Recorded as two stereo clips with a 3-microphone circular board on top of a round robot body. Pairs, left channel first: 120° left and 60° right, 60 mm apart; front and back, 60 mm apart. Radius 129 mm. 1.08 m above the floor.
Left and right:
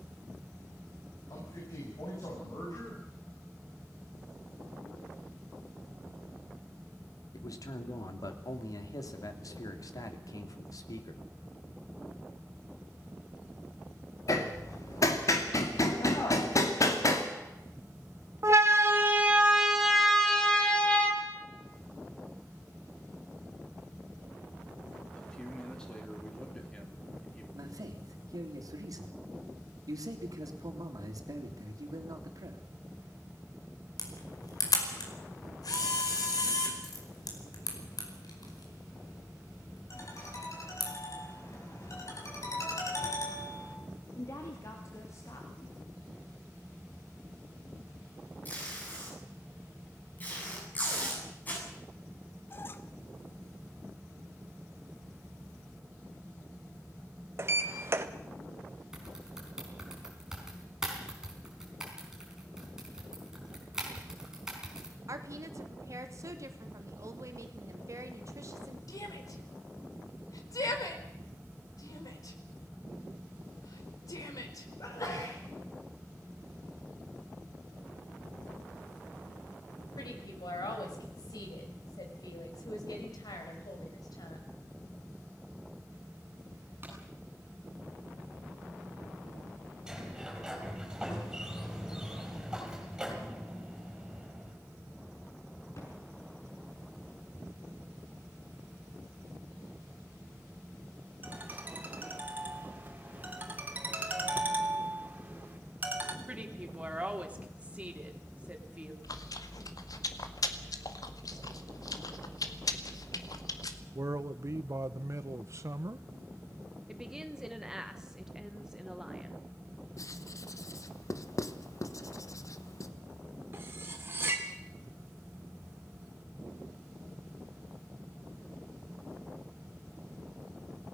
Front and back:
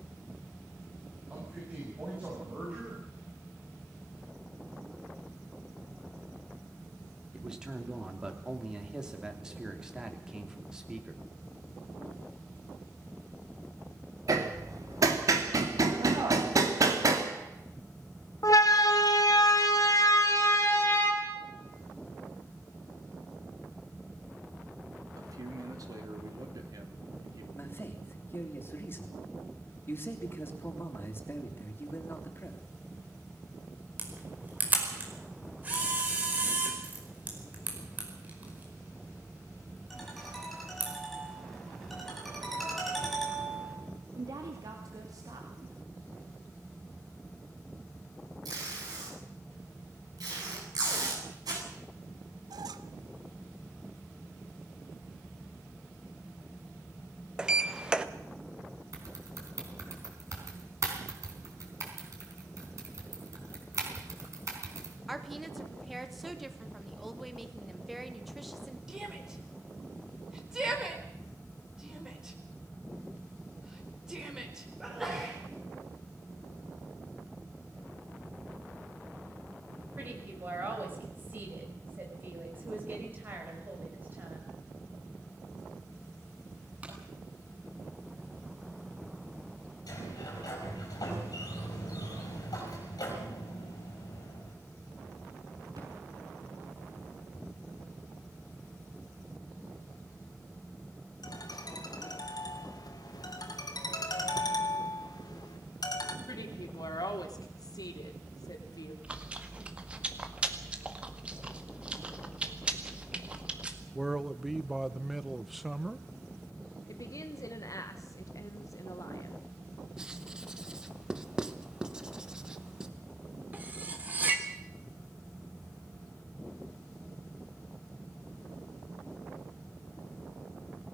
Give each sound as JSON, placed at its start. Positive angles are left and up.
{"t": 1.3, "sound": "a man speaking", "azimuth_deg": 115, "distance_m": 7.5}
{"t": 7.3, "sound": "a man speaking", "azimuth_deg": 100, "distance_m": 3.0}
{"t": 14.3, "sound": "hammering", "azimuth_deg": 150, "distance_m": 3.0}
{"t": 18.4, "sound": "a siren", "azimuth_deg": -25, "distance_m": 2.5}
{"t": 25.2, "sound": "a man speaking", "azimuth_deg": -165, "distance_m": 3.5}
{"t": 27.5, "sound": "a man speaking", "azimuth_deg": -55, "distance_m": 3.0}
{"t": 34.0, "sound": "a camera shutter", "azimuth_deg": 115, "distance_m": 5.0}
{"t": 39.9, "sound": "a ringtone", "azimuth_deg": 85, "distance_m": 6.0}
{"t": 44.1, "sound": "a woman speaking", "azimuth_deg": 160, "distance_m": 2.5}
{"t": 48.5, "sound": "tape being pulled", "azimuth_deg": -175, "distance_m": 8.0}
{"t": 52.5, "sound": "a squeak", "azimuth_deg": 175, "distance_m": 0.6}
{"t": 57.4, "sound": "a sliding door", "azimuth_deg": -105, "distance_m": 1.6}
{"t": 58.9, "sound": "typing on a keyboard", "azimuth_deg": -140, "distance_m": 4.5}
{"t": 65.1, "sound": "a woman speaking", "azimuth_deg": -90, "distance_m": 3.0}
{"t": 68.9, "sound": "a shout", "azimuth_deg": 100, "distance_m": 4.5}
{"t": 74.8, "sound": "a sneeze", "azimuth_deg": 95, "distance_m": 5.5}
{"t": 80.0, "sound": "a woman speaking", "azimuth_deg": 120, "distance_m": 5.5}
{"t": 86.8, "sound": "a pop", "azimuth_deg": -115, "distance_m": 9.0}
{"t": 89.9, "sound": "a sliding door", "azimuth_deg": 20, "distance_m": 6.5}
{"t": 95.8, "sound": "a thud", "azimuth_deg": 165, "distance_m": 7.0}
{"t": 101.2, "sound": "a ringtone", "azimuth_deg": 5, "distance_m": 3.0}
{"t": 106.3, "sound": "a woman speaking", "azimuth_deg": 10, "distance_m": 3.5}
{"t": 109.0, "sound": "chewing", "azimuth_deg": 110, "distance_m": 2.0}
{"t": 114.0, "sound": "a man speaking", "azimuth_deg": -90, "distance_m": 0.8}
{"t": 116.9, "sound": "a woman speaking", "azimuth_deg": 20, "distance_m": 1.2}
{"t": 120.0, "sound": "writing", "azimuth_deg": 105, "distance_m": 1.5}
{"t": 123.5, "sound": "cutlery clinking", "azimuth_deg": -115, "distance_m": 2.0}